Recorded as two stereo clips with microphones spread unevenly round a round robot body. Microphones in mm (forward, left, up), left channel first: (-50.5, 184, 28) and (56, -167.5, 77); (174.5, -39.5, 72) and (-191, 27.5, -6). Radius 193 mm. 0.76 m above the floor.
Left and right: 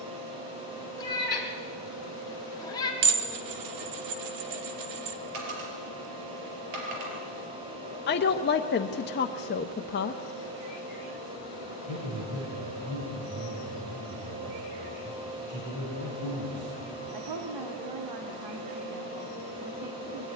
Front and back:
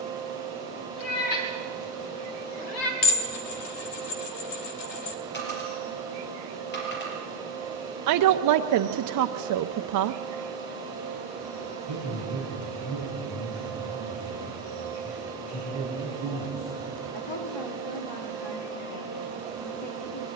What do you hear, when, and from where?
1.0 s a cat meowing: 25° left, 3.5 m
3.0 s dishes clattering: 35° right, 1.4 m
5.3 s a dropped coin: 70° right, 4.5 m
8.1 s a woman speaking: 160° left, 0.7 m
11.9 s a man speaking: 30° right, 4.5 m
17.1 s a woman speaking: 40° right, 1.7 m